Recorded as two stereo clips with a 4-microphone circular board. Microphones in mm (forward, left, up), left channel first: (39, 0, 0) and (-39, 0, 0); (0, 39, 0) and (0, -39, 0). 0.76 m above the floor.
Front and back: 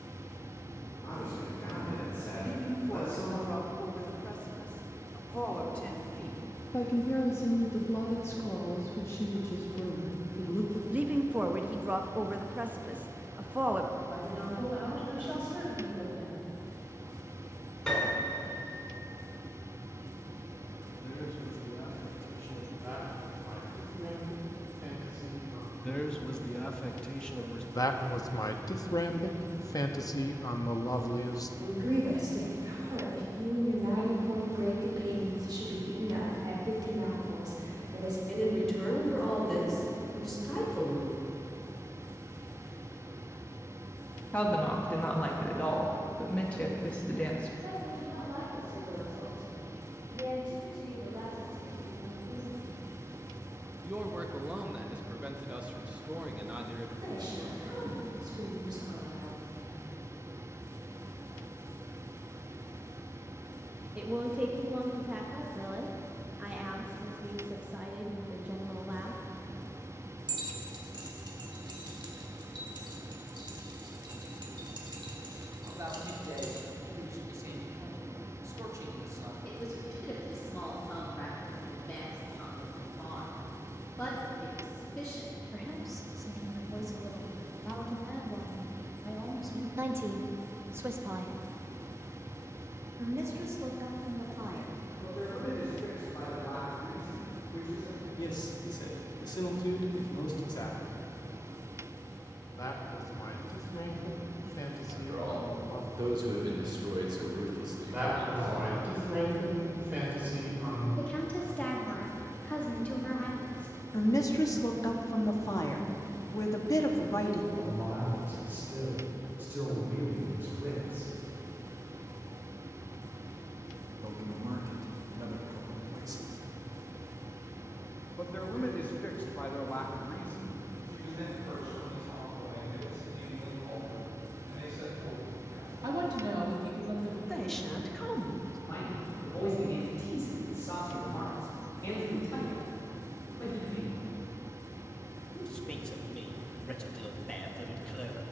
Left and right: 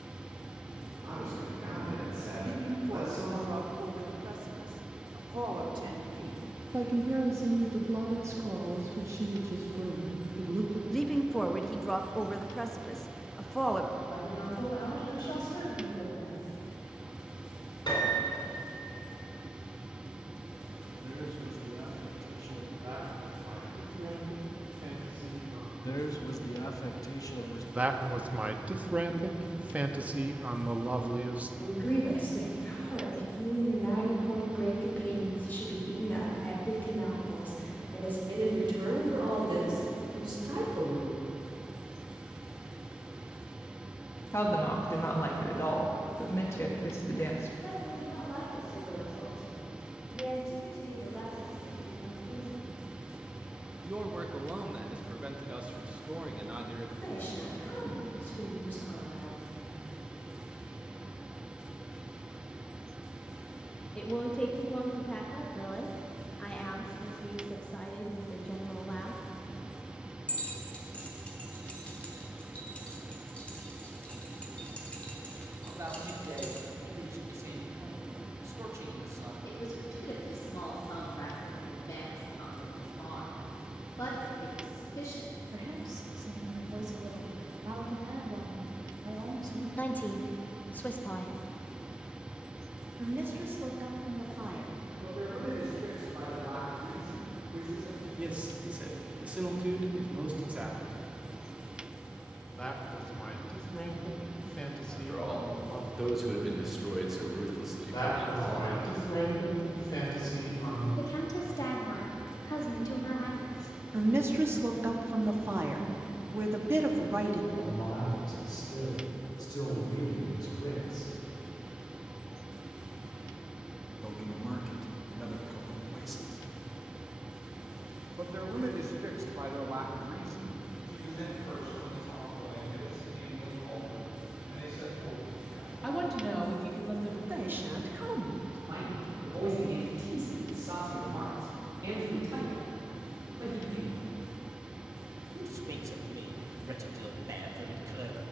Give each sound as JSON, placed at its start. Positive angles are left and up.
{"t": 1.0, "sound": "a man speaking", "azimuth_deg": -60, "distance_m": 2.5}
{"t": 2.4, "sound": "a woman speaking", "azimuth_deg": -75, "distance_m": 1.5}
{"t": 6.7, "sound": "a woman speaking", "azimuth_deg": -45, "distance_m": 0.7}
{"t": 10.9, "sound": "a woman speaking", "azimuth_deg": 170, "distance_m": 0.6}
{"t": 14.0, "sound": "a woman speaking", "azimuth_deg": 105, "distance_m": 3.5}
{"t": 17.9, "sound": "a piano", "azimuth_deg": 85, "distance_m": 2.5}
{"t": 21.0, "sound": "a man speaking", "azimuth_deg": -50, "distance_m": 1.3}
{"t": 22.8, "sound": "a man speaking", "azimuth_deg": -105, "distance_m": 1.2}
{"t": 25.8, "sound": "a man speaking", "azimuth_deg": 75, "distance_m": 0.8}
{"t": 27.7, "sound": "a man speaking", "azimuth_deg": -20, "distance_m": 0.6}
{"t": 31.6, "sound": "a woman speaking", "azimuth_deg": 160, "distance_m": 2.5}
{"t": 38.3, "sound": "a woman speaking", "azimuth_deg": -85, "distance_m": 3.0}
{"t": 44.3, "sound": "a woman speaking", "azimuth_deg": 65, "distance_m": 1.1}
{"t": 47.6, "sound": "a woman speaking", "azimuth_deg": 165, "distance_m": 3.5}
{"t": 53.8, "sound": "a man speaking", "azimuth_deg": -135, "distance_m": 0.7}
{"t": 57.0, "sound": "a woman speaking", "azimuth_deg": 160, "distance_m": 3.0}
{"t": 64.0, "sound": "a woman speaking", "azimuth_deg": 145, "distance_m": 0.8}
{"t": 70.3, "sound": "keys jangling", "azimuth_deg": 165, "distance_m": 1.3}
{"t": 75.7, "sound": "a man speaking", "azimuth_deg": -135, "distance_m": 1.5}
{"t": 79.4, "sound": "a woman speaking", "azimuth_deg": 80, "distance_m": 1.7}
{"t": 85.5, "sound": "a woman speaking", "azimuth_deg": -90, "distance_m": 1.7}
{"t": 89.8, "sound": "a woman speaking", "azimuth_deg": 145, "distance_m": 0.7}
{"t": 93.0, "sound": "a woman speaking", "azimuth_deg": -140, "distance_m": 1.2}
{"t": 95.0, "sound": "a man speaking", "azimuth_deg": -55, "distance_m": 2.5}
{"t": 98.2, "sound": "a man speaking", "azimuth_deg": -20, "distance_m": 1.5}
{"t": 102.6, "sound": "a man speaking", "azimuth_deg": 20, "distance_m": 1.1}
{"t": 104.9, "sound": "a man speaking", "azimuth_deg": -175, "distance_m": 1.8}
{"t": 107.9, "sound": "a man speaking", "azimuth_deg": 115, "distance_m": 3.0}
{"t": 111.0, "sound": "a woman speaking", "azimuth_deg": 70, "distance_m": 1.6}
{"t": 113.9, "sound": "a woman speaking", "azimuth_deg": -35, "distance_m": 0.9}
{"t": 117.5, "sound": "a man speaking", "azimuth_deg": 115, "distance_m": 3.0}
{"t": 124.0, "sound": "a man speaking", "azimuth_deg": 180, "distance_m": 1.3}
{"t": 128.2, "sound": "a man speaking", "azimuth_deg": -60, "distance_m": 1.1}
{"t": 130.9, "sound": "a man speaking", "azimuth_deg": 130, "distance_m": 4.0}
{"t": 135.8, "sound": "a woman speaking", "azimuth_deg": 180, "distance_m": 1.2}
{"t": 137.3, "sound": "a woman speaking", "azimuth_deg": -85, "distance_m": 0.9}
{"t": 138.7, "sound": "a man speaking", "azimuth_deg": -55, "distance_m": 4.0}
{"t": 145.3, "sound": "a man speaking", "azimuth_deg": -75, "distance_m": 1.1}